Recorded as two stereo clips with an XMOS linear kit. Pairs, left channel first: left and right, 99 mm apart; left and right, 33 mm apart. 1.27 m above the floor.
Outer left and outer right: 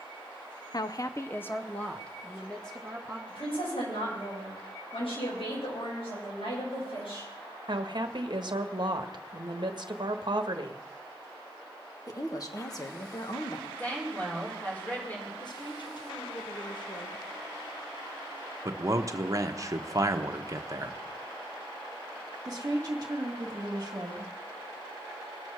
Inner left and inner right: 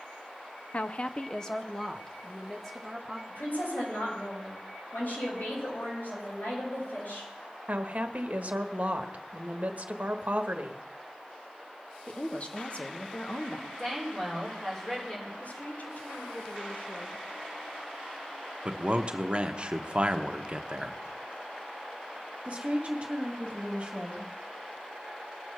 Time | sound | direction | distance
0.7 | a woman speaking | 45° left (ahead or behind) | 0.6 m
3.3 | a woman speaking | 70° left (ahead or behind) | 7.5 m
7.7 | a woman speaking | 50° right (ahead or behind) | 1.2 m
12.1 | a woman speaking | 40° left (ahead or behind) | 1.5 m
13.8 | a woman speaking | 15° left (ahead or behind) | 4.5 m
15.4 | a woman speaking | 55° left (ahead or behind) | 1.8 m
18.6 | a man speaking | 35° right (ahead or behind) | 1.0 m
22.4 | a woman speaking | 30° right (ahead or behind) | 2 m